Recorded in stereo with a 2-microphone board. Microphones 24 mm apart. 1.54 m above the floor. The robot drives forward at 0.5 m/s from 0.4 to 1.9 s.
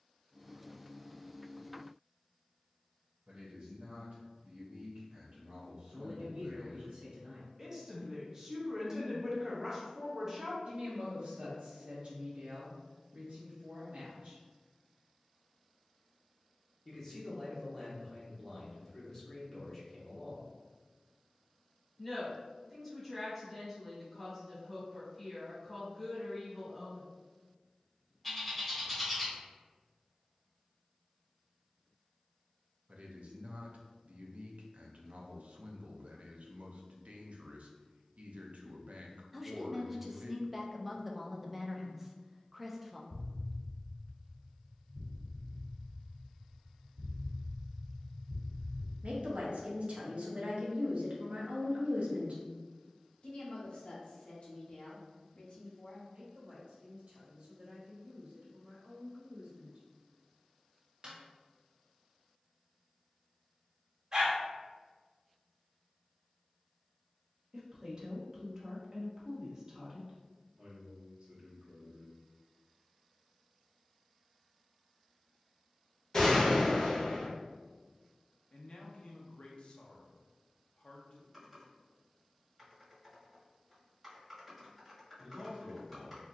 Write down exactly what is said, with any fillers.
but it is not the unique and novel Only sort of Dimitri would say creation. tonight. Instantly, Superintendent Whitaker rushed forward, shouting, "Give me a mug of suds," said Jimmy Dale, reaching for a match. You could see the light of the lamp behind the blind through the screen door as you came along. Note: things which are accidentally the causes of hope or fear are called good or evil omens. But it is not the unique and novel swindle that is most dangerous either to a bank How should he or an manage to individual. sneak back among them all at the manor house? Crestfallen. Make the Lightskins tell you so that I can use it for my own amusement. Give me a mug of suds, said Jimmy Dale, reaching for a... Make the Lightskins tell you so that I can use it for my own amusement. If Plato, Plutarch, and Apuleius taught it, I will, said incredibly. And now came a great sorrow, hard to... The coffee, old pal.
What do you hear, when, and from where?
3.3 s a man speaking: 70° right (ahead or behind), 0.8 m
5.9 s a man speaking: 55° right (ahead or behind), 1.8 m
7.6 s a woman speaking: 25° right (ahead or behind), 1.0 m
10.7 s a woman speaking: 75° right (ahead or behind), 0.7 m
16.9 s a man speaking: 10° left (ahead or behind), 1.4 m
22.0 s a woman speaking: 10° left (ahead or behind), 1.7 m
28.2 s a bird: 5° left (ahead or behind), 1.6 m
32.9 s a man speaking: 80° right, 0.6 m
39.3 s a woman speaking: 5° right (ahead or behind), 0.6 m
43.1 s an explosion: 35° right (ahead or behind), 1.8 m
49.0 s a woman speaking: 60° right (ahead or behind), 0.9 m
53.2 s a woman speaking: 55° left (ahead or behind), 0.8 m
56.1 s a woman speaking: 65° right (ahead or behind), 1.7 m
61.0 s a snare drum: 30° right (ahead or behind), 1.0 m
64.1 s a dog barking: 35° right (ahead or behind), 1.3 m
67.5 s a woman speaking: 25° right (ahead or behind), 1.2 m
70.6 s a man speaking: 55° right (ahead or behind), 1.4 m
76.1 s a gunshot: 25° left (ahead or behind), 1.8 m
78.5 s a man speaking: 50° left (ahead or behind), 0.8 m
81.3 s typing on a keyboard: 5° right (ahead or behind), 1.7 m
85.2 s a man speaking: 55° right (ahead or behind), 1.8 m